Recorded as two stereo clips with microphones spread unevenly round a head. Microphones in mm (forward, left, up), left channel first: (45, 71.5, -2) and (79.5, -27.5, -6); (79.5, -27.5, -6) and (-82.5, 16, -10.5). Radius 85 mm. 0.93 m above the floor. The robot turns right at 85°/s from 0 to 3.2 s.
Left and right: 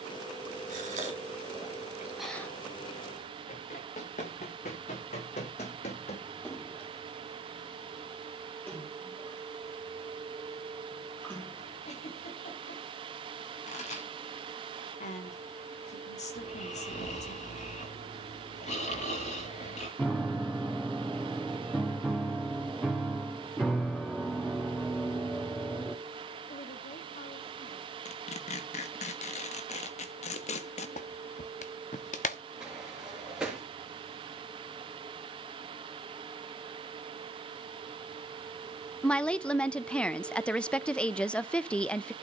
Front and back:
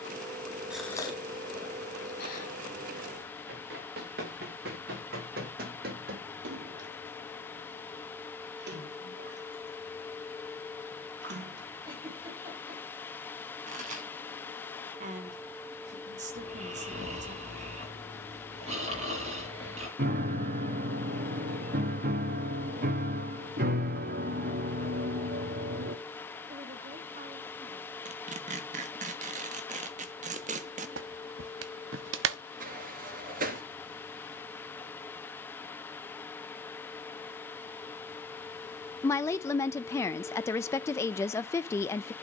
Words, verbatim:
And still can you see it? My late lamented parents, at the respective ages of fifty and fifty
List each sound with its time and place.
0.7 s a gasp: 110° right, 4 m; by 2.5 s 40° left, 4 m
3.5 s running footsteps: 130° left, 6.5 m
6.4 s a splash: 170° right, 2 m
11.8 s a giggle: 100° left, 7 m
13.7 s a pop: 115° left, 6.5 m
15.0 s a woman speaking: 115° left, 2.5 m
16.4 s snoring: 110° left, 8.5 m
20.0 s a piano: 160° right, 1.4 m
26.5 s a woman speaking: 115° left, 2 m
28.1 s tearing paper: 120° left, 1.2 m
31.0 s a clap: 145° left, 1.0 m
32.6 s a sliding door: 160° right, 2.5 m
39.0 s a woman speaking: 40° left, 0.5 m